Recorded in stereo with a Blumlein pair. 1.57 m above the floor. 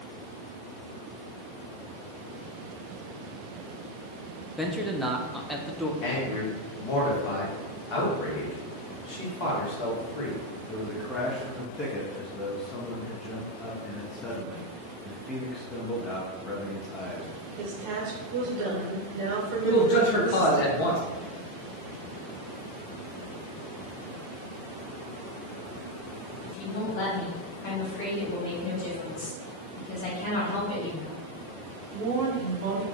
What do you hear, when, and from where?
4.6 s a man speaking: straight ahead, 0.6 m
6.0 s a man speaking: 45° left, 1.2 m
10.7 s a man speaking: 20° left, 0.9 m
17.6 s a woman speaking: 50° right, 1.3 m
19.6 s a man speaking: 50° left, 0.8 m
26.4 s a woman speaking: 45° left, 1.6 m
31.9 s a woman speaking: 55° right, 1.3 m